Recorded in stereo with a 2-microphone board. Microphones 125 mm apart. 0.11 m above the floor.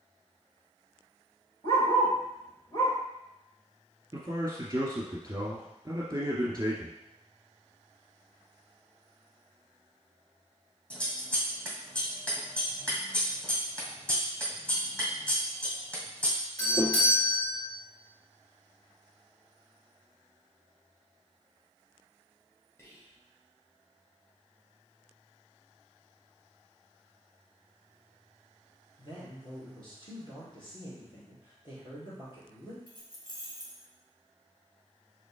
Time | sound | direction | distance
1.6 | a dog barking | 45° left (ahead or behind) | 1.8 m
4.1 | a man speaking | 25° right (ahead or behind) | 1.8 m
10.9 | scissors | 10° left (ahead or behind) | 1.4 m
16.6 | a doorbell | 30° left (ahead or behind) | 1.8 m
22.8 | whispering | 20° left (ahead or behind) | 2 m
29.0 | a man speaking | 40° left (ahead or behind) | 2 m
32.9 | keys jangling | 40° left (ahead or behind) | 1.4 m